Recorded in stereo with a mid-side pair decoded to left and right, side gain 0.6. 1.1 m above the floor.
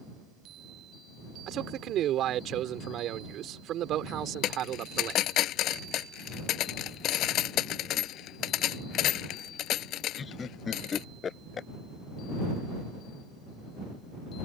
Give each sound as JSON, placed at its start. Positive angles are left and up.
{"t": 1.5, "sound": "a man speaking", "azimuth_deg": -55}
{"t": 4.4, "sound": "a dropped coin", "azimuth_deg": 60}
{"t": 10.2, "sound": "laughter", "azimuth_deg": 35}